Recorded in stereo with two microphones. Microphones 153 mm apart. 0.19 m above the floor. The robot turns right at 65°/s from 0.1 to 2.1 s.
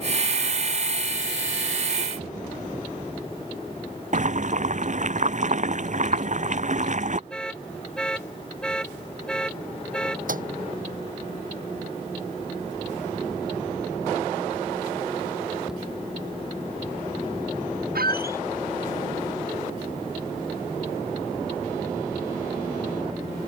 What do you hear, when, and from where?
4.1 s boiling: 50° right (ahead or behind)
7.3 s an alarm: 5° left (ahead or behind)
10.3 s a microwave: 60° right (ahead or behind)
15.7 s a cupboard door: 5° right (ahead or behind)
17.9 s a squeak: 80° right